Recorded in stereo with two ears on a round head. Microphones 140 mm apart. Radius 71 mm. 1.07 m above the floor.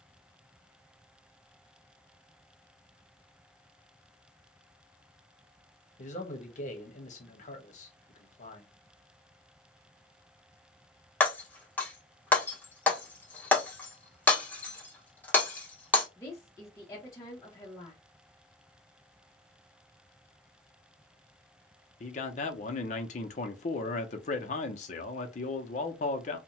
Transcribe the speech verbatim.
It is only the gay and innocent and heartless who can fly. This is the epitome of her life. He got that one in nineteen twenty-four at the Fred Hines sale at the old Walpole Gallery.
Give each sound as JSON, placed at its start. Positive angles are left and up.
{"t": 6.0, "sound": "a man speaking", "side_deg": 50, "distance_m": 0.9}
{"t": 11.2, "sound": "breaking glass", "side_deg": 10, "distance_m": 1.0}
{"t": 16.2, "sound": "a woman speaking", "side_deg": 20, "distance_m": 0.8}
{"t": 22.0, "sound": "a man speaking", "side_deg": 45, "distance_m": 0.6}